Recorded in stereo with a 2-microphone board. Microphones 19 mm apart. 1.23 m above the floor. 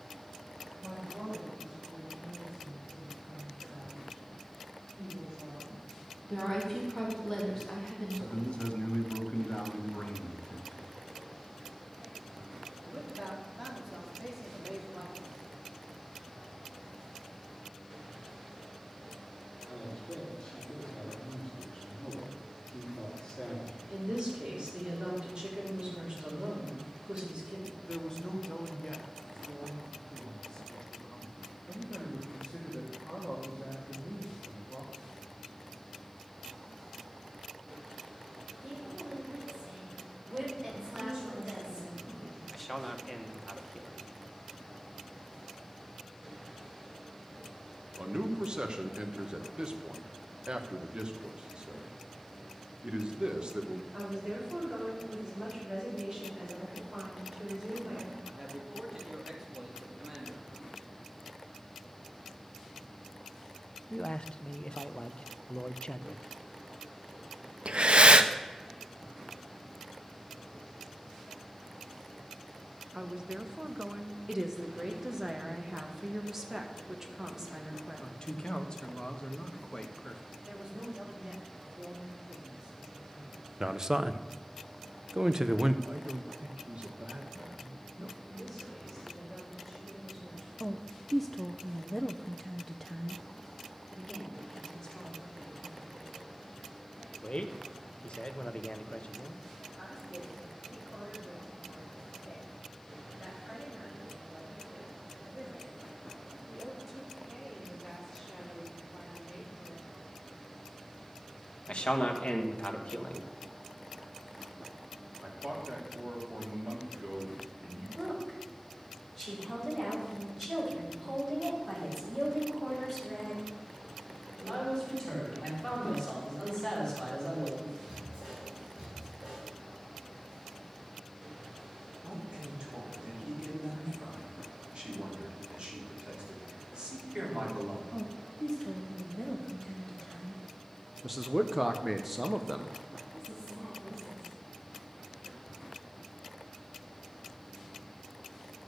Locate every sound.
0.8 s a woman speaking: 55° right (ahead or behind), 4.5 m
6.3 s a woman speaking: 20° left (ahead or behind), 2.5 m
8.2 s a man speaking: 80° left, 1.7 m
12.8 s a man speaking: 5° right (ahead or behind), 3.5 m
19.7 s a man speaking: 30° left (ahead or behind), 4.5 m
23.9 s a woman speaking: 45° right (ahead or behind), 4 m
27.8 s a man speaking: 30° left (ahead or behind), 1.9 m
31.7 s a man speaking: 40° left (ahead or behind), 1.8 m
38.5 s a woman speaking: 30° right (ahead or behind), 5.5 m
41.0 s a woman speaking: 45° right (ahead or behind), 5 m
42.5 s a man speaking: centre (ahead or behind), 1.2 m
48.0 s a man speaking: 45° right (ahead or behind), 1.1 m
53.9 s a woman speaking: 25° right (ahead or behind), 6 m
58.2 s a man speaking: 25° right (ahead or behind), 2.5 m
63.9 s a man speaking: 50° left (ahead or behind), 0.5 m
67.7 s breathing: 65° right (ahead or behind), 0.7 m
72.9 s a woman speaking: 40° right (ahead or behind), 0.9 m
74.3 s a woman speaking: 20° right (ahead or behind), 1.6 m
78.0 s a man speaking: 45° left (ahead or behind), 1.1 m
80.4 s a man speaking: 35° right (ahead or behind), 3 m
83.6 s a man speaking: 35° right (ahead or behind), 0.7 m
85.8 s a man speaking: 75° right (ahead or behind), 1.0 m
88.2 s a woman speaking: 10° left (ahead or behind), 5 m
90.6 s a woman speaking: 5° left (ahead or behind), 0.6 m
93.9 s a woman speaking: 40° left (ahead or behind), 2.5 m
97.2 s a man speaking: 60° left (ahead or behind), 0.9 m
99.8 s a woman speaking: 20° right (ahead or behind), 3 m
106.5 s a woman speaking: 5° left (ahead or behind), 3 m
111.7 s a man speaking: 70° left (ahead or behind), 1.2 m
115.2 s a man speaking: 50° right (ahead or behind), 3 m
118.0 s a woman speaking: centre (ahead or behind), 5 m
124.4 s a man speaking: 30° left (ahead or behind), 4.5 m
127.9 s a man speaking: 55° right (ahead or behind), 4.5 m
132.0 s a man speaking: 45° right (ahead or behind), 4 m
137.9 s a woman speaking: 25° left (ahead or behind), 1.4 m
141.0 s a man speaking: 10° right (ahead or behind), 0.7 m
143.1 s a woman speaking: 10° right (ahead or behind), 3 m